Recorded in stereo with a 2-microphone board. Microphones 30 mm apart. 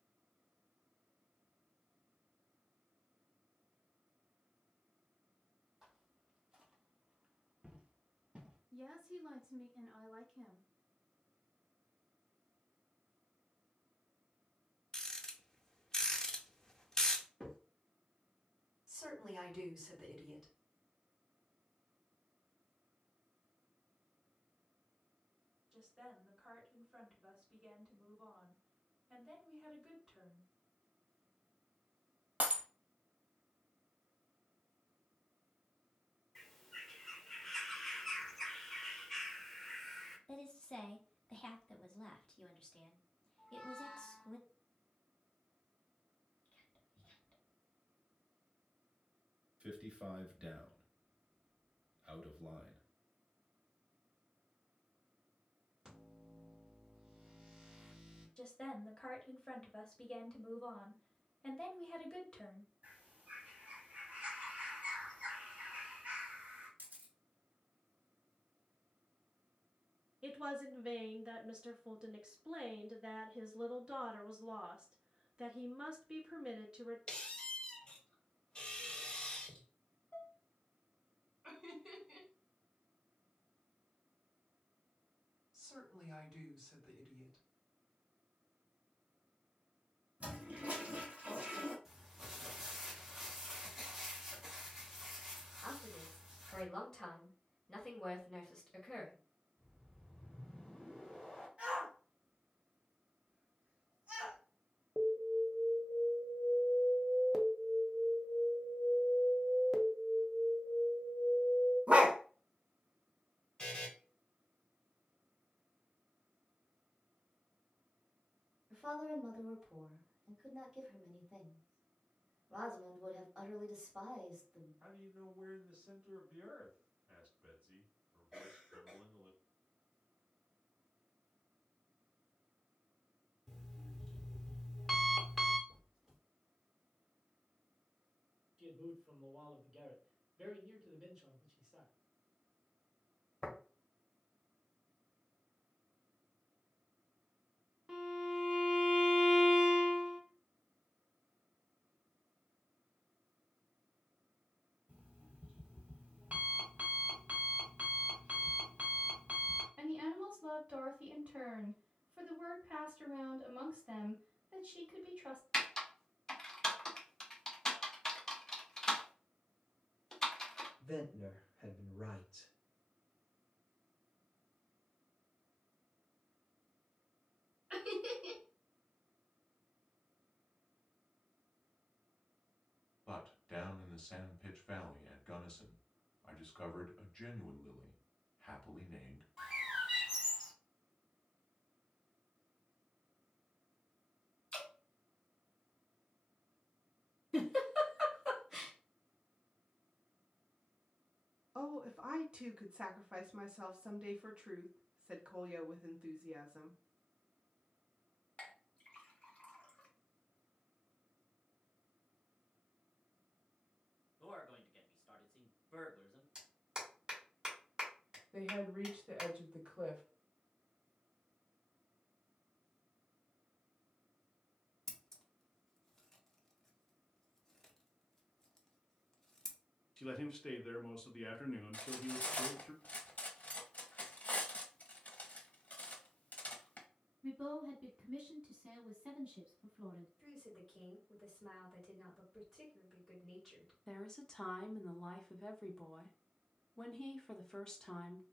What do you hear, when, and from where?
5.8 s footsteps: 20° right (ahead or behind), 1.4 m; by 8.6 s 30° right (ahead or behind), 0.9 m
8.7 s a woman speaking: 20° right (ahead or behind), 0.9 m
14.9 s a rattle: 25° left (ahead or behind), 0.6 m
17.4 s a crack: centre (ahead or behind), 1.3 m
18.9 s a woman speaking: 15° right (ahead or behind), 1.9 m
25.7 s a woman speaking: 10° right (ahead or behind), 1.9 m
32.4 s breaking glass: 55° right (ahead or behind), 0.8 m
36.4 s a bird: 5° left (ahead or behind), 0.5 m
40.3 s a woman speaking: 30° left (ahead or behind), 0.9 m
43.4 s a squeak: 35° left (ahead or behind), 0.8 m
46.5 s whispering: 40° left (ahead or behind), 1.2 m
49.6 s a man speaking: 30° right (ahead or behind), 0.9 m
55.9 s a microwave: 25° right (ahead or behind), 1.8 m
58.4 s a woman speaking: 25° left (ahead or behind), 1.0 m
62.8 s a bird: 55° right (ahead or behind), 1.4 m
66.8 s a camera shutter: 85° right, 1.0 m
70.2 s a woman speaking: 30° right (ahead or behind), 0.8 m
77.1 s a squeak: 35° left (ahead or behind), 0.7 m
80.1 s dishes clattering: 50° left (ahead or behind), 0.6 m
81.4 s laughter: 20° right (ahead or behind), 1.7 m
85.5 s a woman speaking: 15° right (ahead or behind), 1.8 m
90.2 s a toilet flushing: 45° right (ahead or behind), 1.4 m
91.8 s crumpling: 10° right (ahead or behind), 0.9 m
95.6 s a woman speaking: 20° left (ahead or behind), 1.2 m
99.6 s a whoosh: 5° left (ahead or behind), 1.7 m
101.6 s a shout: 40° right (ahead or behind), 1.4 m
105.0 s an alarm: 10° right (ahead or behind), 0.5 m
111.9 s a dog barking: 45° right (ahead or behind), 0.6 m
113.6 s a buzzer: 30° left (ahead or behind), 1.7 m
118.7 s a woman speaking: 20° right (ahead or behind), 1.7 m
124.8 s a man speaking: 40° right (ahead or behind), 1.6 m
128.3 s a cough: 15° right (ahead or behind), 1.8 m
133.5 s an alarm clock: 5° left (ahead or behind), 0.6 m
135.7 s a squeak: 20° right (ahead or behind), 1.4 m
138.6 s a man speaking: 20° right (ahead or behind), 1.4 m
143.4 s tapping: 25° left (ahead or behind), 1.2 m
147.9 s a violin: 20° right (ahead or behind), 0.7 m
154.9 s an alarm clock: 65° right (ahead or behind), 1.1 m
159.8 s a woman speaking: 50° right (ahead or behind), 1.3 m
165.5 s typing on a keyboard: 15° left (ahead or behind), 0.8 m
170.8 s a man speaking: 10° left (ahead or behind), 1.2 m
177.7 s laughter: 40° right (ahead or behind), 1.5 m
183.1 s a man speaking: 25° left (ahead or behind), 1.3 m
189.4 s a bird: 20° right (ahead or behind), 1.9 m
194.5 s dripping: 35° left (ahead or behind), 1.1 m
197.3 s a giggle: 15° right (ahead or behind), 1.2 m
201.6 s a woman speaking: 40° right (ahead or behind), 0.7 m
208.4 s a clink: 40° left (ahead or behind), 1.1 m
214.2 s a man speaking: 25° left (ahead or behind), 1.0 m
216.3 s a clap: 25° right (ahead or behind), 1.7 m
218.3 s a woman speaking: 40° right (ahead or behind), 1.3 m
224.9 s scissors: 10° left (ahead or behind), 0.5 m
230.0 s a man speaking: 20° left (ahead or behind), 0.7 m
231.7 s cutlery clinking: 60° left (ahead or behind), 0.6 m
237.2 s a woman speaking: 30° right (ahead or behind), 1.0 m
240.2 s a woman speaking: 5° left (ahead or behind), 1.6 m
243.9 s a woman speaking: 20° left (ahead or behind), 0.6 m